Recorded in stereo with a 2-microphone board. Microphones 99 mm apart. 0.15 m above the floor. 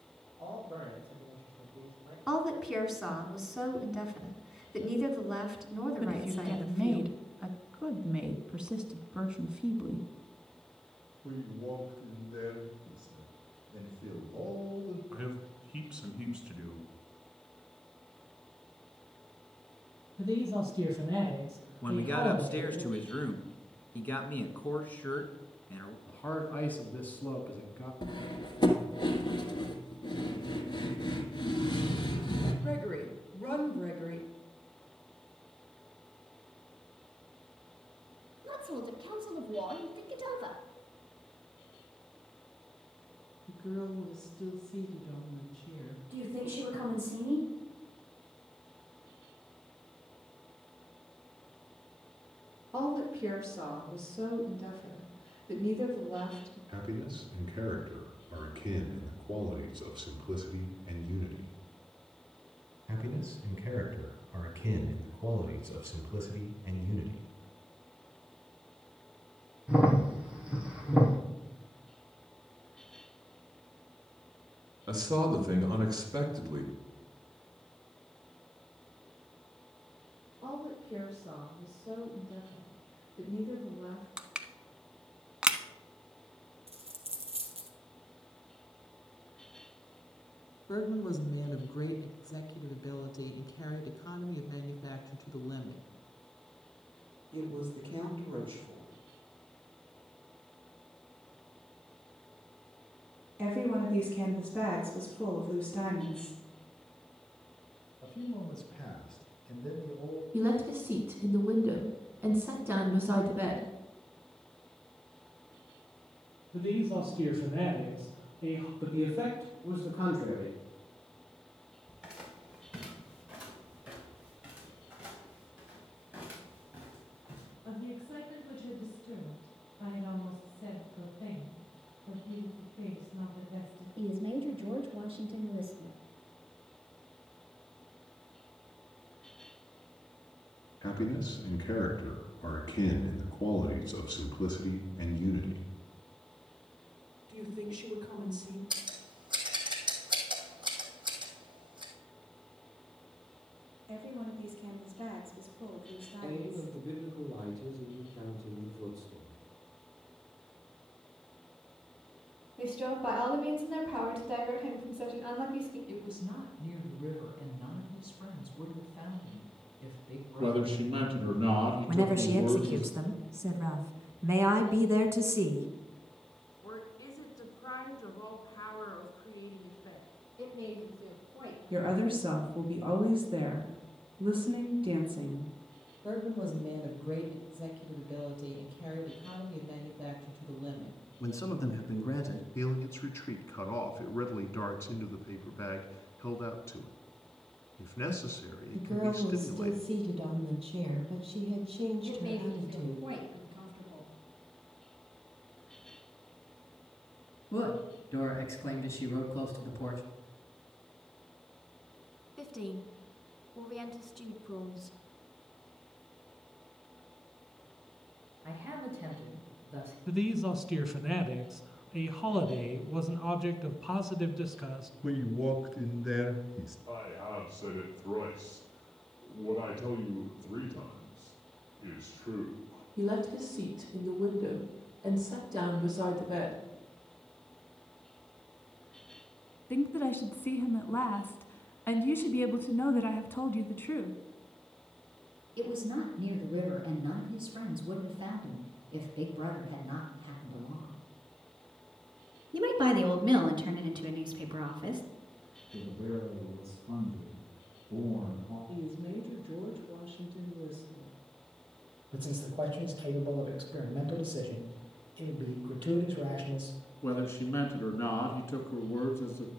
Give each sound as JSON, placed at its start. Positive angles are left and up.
{"t": 0.4, "sound": "a man speaking", "side_deg": -50, "distance_m": 4.0}
{"t": 2.3, "sound": "a woman speaking", "side_deg": 0, "distance_m": 1.6}
{"t": 6.0, "sound": "a woman speaking", "side_deg": -10, "distance_m": 1.0}
{"t": 11.2, "sound": "a man speaking", "side_deg": -45, "distance_m": 5.5}
{"t": 15.1, "sound": "a man speaking", "side_deg": -10, "distance_m": 1.6}
{"t": 20.2, "sound": "a man speaking", "side_deg": -45, "distance_m": 4.5}
{"t": 21.8, "sound": "a man speaking", "side_deg": 15, "distance_m": 1.2}
{"t": 26.1, "sound": "a man speaking", "side_deg": 15, "distance_m": 1.7}
{"t": 28.0, "sound": "cutlery clinking", "side_deg": 45, "distance_m": 1.6}
{"t": 32.6, "sound": "a woman speaking", "side_deg": 10, "distance_m": 2.5}
{"t": 38.4, "sound": "a woman speaking", "side_deg": -50, "distance_m": 2.0}
{"t": 43.5, "sound": "a woman speaking", "side_deg": 5, "distance_m": 1.9}
{"t": 46.1, "sound": "a woman speaking", "side_deg": -20, "distance_m": 5.5}
{"t": 52.7, "sound": "a woman speaking", "side_deg": -25, "distance_m": 3.5}
{"t": 56.7, "sound": "a man speaking", "side_deg": -50, "distance_m": 2.5}
{"t": 62.9, "sound": "a man speaking", "side_deg": -30, "distance_m": 2.5}
{"t": 69.7, "sound": "a crack", "side_deg": -10, "distance_m": 1.6}
{"t": 74.9, "sound": "a man speaking", "side_deg": -40, "distance_m": 2.0}
{"t": 80.4, "sound": "a woman speaking", "side_deg": -40, "distance_m": 4.5}
{"t": 84.2, "sound": "crushing", "side_deg": -10, "distance_m": 0.7}
{"t": 86.7, "sound": "a dropped coin", "side_deg": -75, "distance_m": 1.5}
{"t": 90.7, "sound": "a woman speaking", "side_deg": 35, "distance_m": 1.2}
{"t": 97.3, "sound": "a woman speaking", "side_deg": -55, "distance_m": 4.0}
{"t": 103.4, "sound": "a woman speaking", "side_deg": -20, "distance_m": 3.5}
{"t": 108.0, "sound": "a man speaking", "side_deg": 5, "distance_m": 3.0}
{"t": 110.3, "sound": "a woman speaking", "side_deg": -20, "distance_m": 1.4}
{"t": 116.5, "sound": "a man speaking", "side_deg": -50, "distance_m": 5.5}
{"t": 118.8, "sound": "a man speaking", "side_deg": -30, "distance_m": 3.0}
{"t": 121.9, "sound": "footsteps", "side_deg": -5, "distance_m": 3.0}
{"t": 127.6, "sound": "a woman speaking", "side_deg": -45, "distance_m": 4.5}
{"t": 134.0, "sound": "a woman speaking", "side_deg": -60, "distance_m": 2.5}
{"t": 140.8, "sound": "a man speaking", "side_deg": 30, "distance_m": 1.8}
{"t": 147.3, "sound": "a woman speaking", "side_deg": -45, "distance_m": 3.0}
{"t": 148.7, "sound": "scissors", "side_deg": -50, "distance_m": 2.5}
{"t": 153.9, "sound": "a woman speaking", "side_deg": -60, "distance_m": 3.5}
{"t": 156.2, "sound": "a man speaking", "side_deg": -35, "distance_m": 5.5}
{"t": 162.6, "sound": "a woman speaking", "side_deg": -10, "distance_m": 4.5}
{"t": 165.9, "sound": "a woman speaking", "side_deg": -10, "distance_m": 4.5}
{"t": 170.4, "sound": "a man speaking", "side_deg": -60, "distance_m": 2.5}
{"t": 171.9, "sound": "a woman speaking", "side_deg": -25, "distance_m": 1.4}
{"t": 176.6, "sound": "a woman speaking", "side_deg": 35, "distance_m": 1.8}
{"t": 180.4, "sound": "a woman speaking", "side_deg": -30, "distance_m": 4.5}
{"t": 181.7, "sound": "a woman speaking", "side_deg": -55, "distance_m": 3.0}
{"t": 186.0, "sound": "a woman speaking", "side_deg": -15, "distance_m": 4.5}
{"t": 191.2, "sound": "a man speaking", "side_deg": 30, "distance_m": 1.2}
{"t": 192.6, "sound": "a man speaking", "side_deg": 25, "distance_m": 1.1}
{"t": 198.7, "sound": "a woman speaking", "side_deg": -70, "distance_m": 3.0}
{"t": 202.1, "sound": "a woman speaking", "side_deg": -55, "distance_m": 3.0}
{"t": 207.5, "sound": "a man speaking", "side_deg": 25, "distance_m": 2.5}
{"t": 212.4, "sound": "a woman speaking", "side_deg": 0, "distance_m": 1.2}
{"t": 218.4, "sound": "a man speaking", "side_deg": -20, "distance_m": 3.0}
{"t": 220.1, "sound": "a man speaking", "side_deg": -5, "distance_m": 1.1}
{"t": 225.0, "sound": "a man speaking", "side_deg": -5, "distance_m": 1.5}
{"t": 226.9, "sound": "a man speaking", "side_deg": -45, "distance_m": 4.0}
{"t": 233.0, "sound": "a woman speaking", "side_deg": -40, "distance_m": 6.0}
{"t": 239.7, "sound": "a woman speaking", "side_deg": 20, "distance_m": 1.0}
{"t": 245.6, "sound": "a woman speaking", "side_deg": -55, "distance_m": 3.5}
{"t": 252.5, "sound": "a woman speaking", "side_deg": -45, "distance_m": 1.9}
{"t": 255.7, "sound": "a man speaking", "side_deg": -65, "distance_m": 4.0}
{"t": 258.7, "sound": "a woman speaking", "side_deg": -60, "distance_m": 4.5}
{"t": 262.1, "sound": "a man speaking", "side_deg": -50, "distance_m": 4.0}
{"t": 267.0, "sound": "a man speaking", "side_deg": 25, "distance_m": 1.9}